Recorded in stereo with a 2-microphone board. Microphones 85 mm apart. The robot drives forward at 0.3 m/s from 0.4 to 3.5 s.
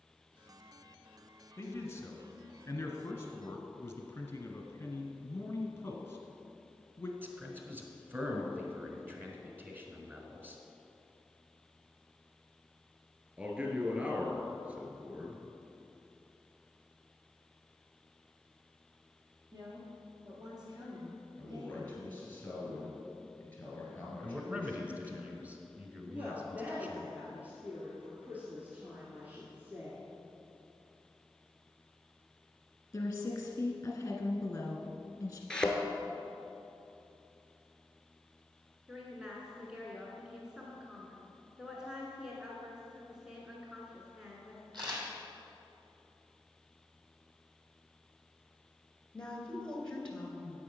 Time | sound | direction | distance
1.6 | a man speaking | 30° left (ahead or behind) | 1.2 m
7.2 | a man speaking | 25° right (ahead or behind) | 1.5 m
13.4 | a man speaking | 25° right (ahead or behind) | 2.5 m
19.5 | a woman speaking | 50° right (ahead or behind) | 3 m
21.4 | a man speaking | 25° left (ahead or behind) | 2.5 m
24.2 | a man speaking | 20° right (ahead or behind) | 1.2 m
26.1 | a woman speaking | 20° right (ahead or behind) | 2 m
32.9 | a woman speaking | 30° left (ahead or behind) | 1.4 m
35.5 | a thud | 10° left (ahead or behind) | 1.0 m
38.9 | a woman speaking | 10° right (ahead or behind) | 1.3 m
44.7 | a camera shutter | 65° right (ahead or behind) | 3 m
49.1 | a woman speaking | 10° left (ahead or behind) | 1.9 m